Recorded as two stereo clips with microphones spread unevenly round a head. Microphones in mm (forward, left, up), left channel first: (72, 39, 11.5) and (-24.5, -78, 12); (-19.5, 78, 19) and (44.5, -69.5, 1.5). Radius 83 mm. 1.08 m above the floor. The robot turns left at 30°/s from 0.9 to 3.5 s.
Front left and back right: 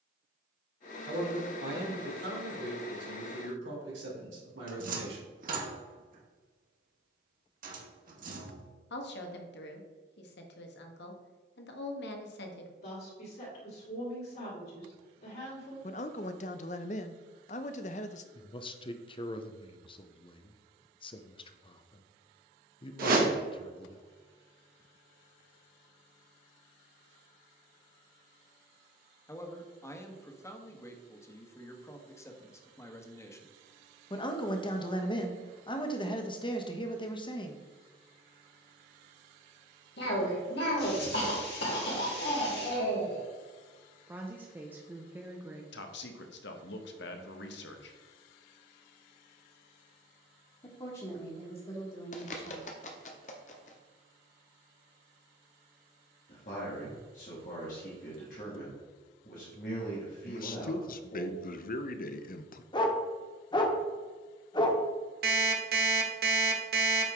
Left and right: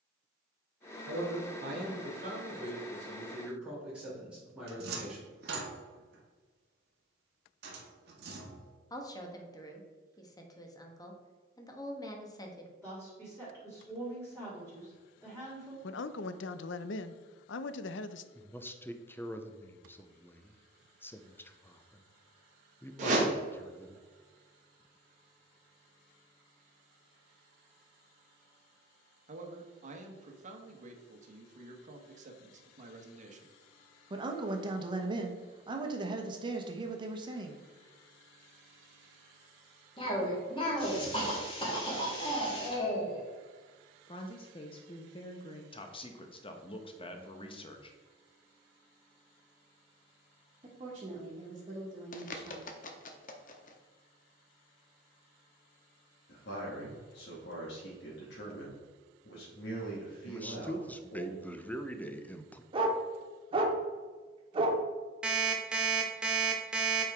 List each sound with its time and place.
1.1 s a man speaking: 75° right, 3 m; by 5.3 s 150° right, 3 m
4.7 s a cupboard door: 100° right, 1.5 m
8.9 s a woman speaking: 45° left, 1.3 m
12.8 s a woman speaking: 35° left, 3 m
15.8 s a man speaking: 100° left, 0.5 m
18.4 s a man speaking: 35° left, 0.6 m
23.0 s a whoosh: 110° right, 1.5 m
29.3 s a man speaking: 20° right, 1.1 m
34.1 s a man speaking: 10° right, 1.1 m
40.0 s a cough: 55° left, 3 m
44.1 s a woman speaking: 160° left, 0.7 m
45.7 s a man speaking: 55° left, 1.0 m
50.6 s a woman speaking: 5° right, 1.5 m
52.1 s a bird: 90° left, 0.8 m
56.3 s a man speaking: 95° left, 1.9 m
60.2 s a man speaking: 30° left, 0.6 m
62.7 s a dog barking: 5° right, 1.0 m
65.2 s an alarm clock: 155° right, 1.1 m